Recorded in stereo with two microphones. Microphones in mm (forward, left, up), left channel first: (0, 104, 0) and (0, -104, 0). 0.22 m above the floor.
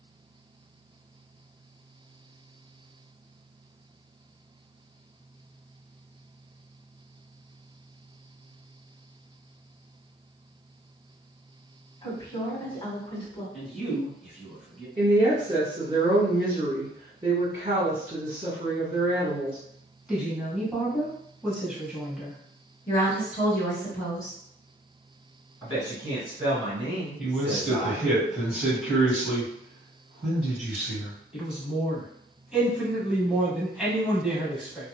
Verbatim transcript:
Her pure as eloquence flows. And you, if you are forgiven. In the excess of their own misery, they were callous to the suffering of their animals. "Did you know me, Barbara?" was his rejoinder. "Your aunt has told you, I suppose." "I bet you can't spell my name." He winced at the hit, then said curiously, "When did you see her?" "It was more, infinitely more than anyone there had expected.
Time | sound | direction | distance
12.0 | a woman speaking | 25° left (ahead or behind) | 1.6 m
13.5 | a man speaking | centre (ahead or behind) | 1.9 m
15.0 | a woman speaking | 30° right (ahead or behind) | 1.2 m
20.1 | a woman speaking | 5° right (ahead or behind) | 1.3 m
22.9 | a woman speaking | 45° left (ahead or behind) | 1.3 m
25.6 | a man speaking | 10° right (ahead or behind) | 1.5 m
27.2 | a man speaking | centre (ahead or behind) | 1.8 m
31.3 | a man speaking | 5° right (ahead or behind) | 1.1 m